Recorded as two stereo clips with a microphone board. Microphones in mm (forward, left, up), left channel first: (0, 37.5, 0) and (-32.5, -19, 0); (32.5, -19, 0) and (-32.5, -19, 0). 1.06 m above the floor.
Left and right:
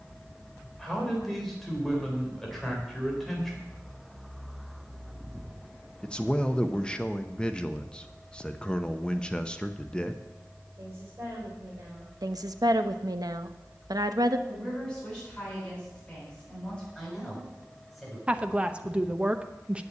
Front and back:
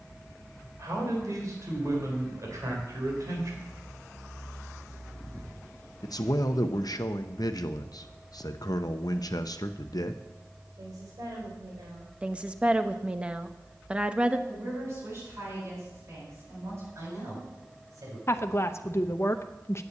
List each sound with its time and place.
0.8 s a man speaking: 145° left, 4 m
6.0 s a man speaking: 15° right, 0.7 m
10.8 s a woman speaking: 170° right, 4 m
12.2 s a woman speaking: 105° right, 0.9 m
14.5 s a woman speaking: 135° left, 8.5 m
16.9 s a woman speaking: 145° left, 7.5 m
18.3 s a woman speaking: 50° right, 0.6 m